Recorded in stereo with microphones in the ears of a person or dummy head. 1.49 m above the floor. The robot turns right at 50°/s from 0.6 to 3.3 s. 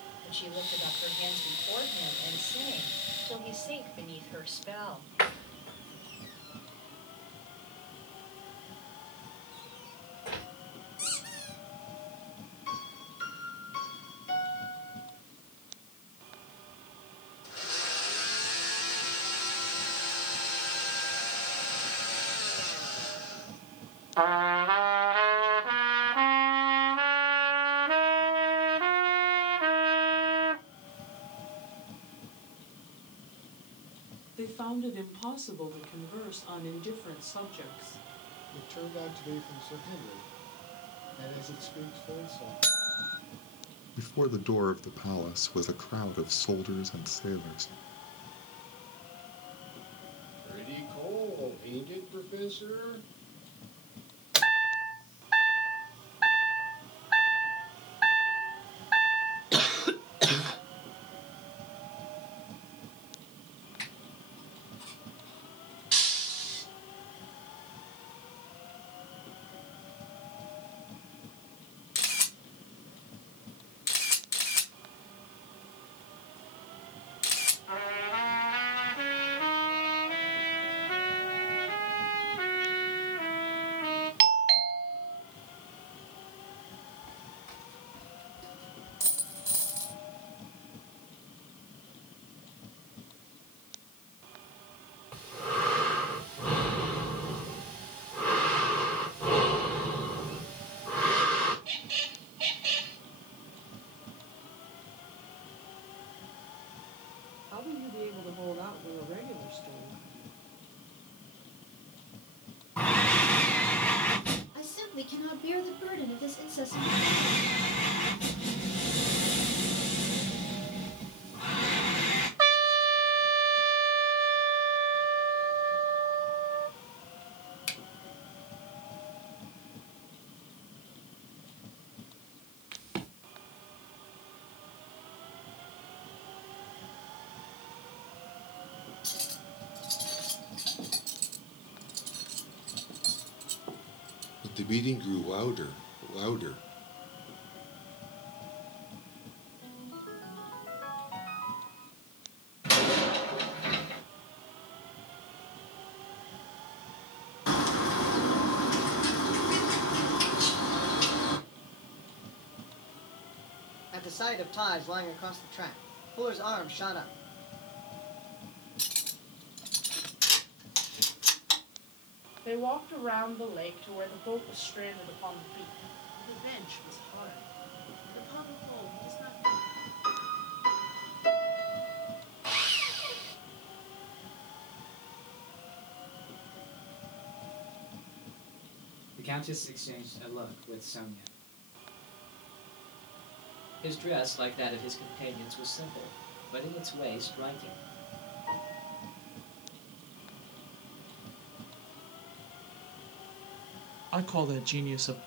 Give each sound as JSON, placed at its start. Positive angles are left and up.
{"t": 0.2, "sound": "a woman speaking", "azimuth_deg": 35, "distance_m": 3.0}
{"t": 5.2, "sound": "a door slam", "side_deg": 50, "distance_m": 4.5}
{"t": 11.0, "sound": "a squeak", "side_deg": 50, "distance_m": 1.8}
{"t": 12.7, "sound": "a piano", "side_deg": 60, "distance_m": 1.6}
{"t": 17.4, "sound": "a blender", "side_deg": 75, "distance_m": 2.0}
{"t": 24.2, "sound": "a trumpet", "side_deg": -20, "distance_m": 0.8}
{"t": 34.4, "sound": "a woman speaking", "side_deg": 40, "distance_m": 3.0}
{"t": 38.5, "sound": "a man speaking", "side_deg": 25, "distance_m": 1.2}
{"t": 42.6, "sound": "a buzzer", "side_deg": 10, "distance_m": 0.8}
{"t": 44.0, "sound": "a man speaking", "side_deg": 80, "distance_m": 0.5}
{"t": 50.4, "sound": "a man speaking", "side_deg": 30, "distance_m": 3.5}
{"t": 54.3, "sound": "a chime", "side_deg": 0, "distance_m": 0.8}
{"t": 59.5, "sound": "a cough", "side_deg": 5, "distance_m": 1.3}
{"t": 63.8, "sound": "a squeak", "side_deg": 25, "distance_m": 0.8}
{"t": 65.9, "sound": "breaking glass", "side_deg": 5, "distance_m": 1.5}
{"t": 72.0, "sound": "a camera shutter", "side_deg": 40, "distance_m": 1.6}
{"t": 77.7, "sound": "a trumpet", "side_deg": 50, "distance_m": 3.5}
{"t": 84.2, "sound": "a doorbell", "side_deg": -45, "distance_m": 1.1}
{"t": 87.0, "sound": "footsteps", "side_deg": 45, "distance_m": 4.5}
{"t": 89.0, "sound": "a dropped coin", "side_deg": 20, "distance_m": 1.4}
{"t": 95.1, "sound": "breathing", "side_deg": 10, "distance_m": 2.0}
{"t": 101.7, "sound": "a squeak", "side_deg": -20, "distance_m": 1.3}
{"t": 107.5, "sound": "a woman speaking", "side_deg": -20, "distance_m": 0.9}
{"t": 112.8, "sound": "breathing", "side_deg": 10, "distance_m": 0.6}
{"t": 114.5, "sound": "a woman speaking", "side_deg": 85, "distance_m": 1.5}
{"t": 116.7, "sound": "breathing", "side_deg": 35, "distance_m": 1.2}
{"t": 122.4, "sound": "a trumpet", "side_deg": -15, "distance_m": 0.9}
{"t": 127.7, "sound": "a finger snap", "side_deg": 80, "distance_m": 1.1}
{"t": 132.7, "sound": "a crack", "side_deg": -30, "distance_m": 1.4}
{"t": 139.0, "sound": "cutlery clinking", "side_deg": 5, "distance_m": 3.0}
{"t": 141.1, "sound": "cutlery clinking", "side_deg": -45, "distance_m": 0.9}
{"t": 144.4, "sound": "a man speaking", "side_deg": 30, "distance_m": 0.7}
{"t": 149.6, "sound": "a ringtone", "side_deg": 45, "distance_m": 3.5}
{"t": 152.6, "sound": "a door slam", "side_deg": 35, "distance_m": 3.5}
{"t": 157.5, "sound": "a bird", "side_deg": 70, "distance_m": 1.6}
{"t": 163.9, "sound": "a man speaking", "side_deg": 25, "distance_m": 1.3}
{"t": 168.8, "sound": "cutlery clinking", "side_deg": 5, "distance_m": 0.7}
{"t": 170.2, "sound": "a camera shutter", "side_deg": 70, "distance_m": 2.5}
{"t": 172.4, "sound": "a woman speaking", "side_deg": 35, "distance_m": 3.0}
{"t": 176.2, "sound": "a woman speaking", "side_deg": 50, "distance_m": 4.0}
{"t": 179.4, "sound": "a piano", "side_deg": 75, "distance_m": 3.0}
{"t": 182.4, "sound": "sawing", "side_deg": 15, "distance_m": 0.8}
{"t": 189.2, "sound": "a man speaking", "side_deg": 45, "distance_m": 1.7}
{"t": 193.8, "sound": "a man speaking", "side_deg": 75, "distance_m": 3.0}
{"t": 198.5, "sound": "a piano", "side_deg": 75, "distance_m": 3.0}
{"t": 204.1, "sound": "a woman speaking", "side_deg": -60, "distance_m": 0.9}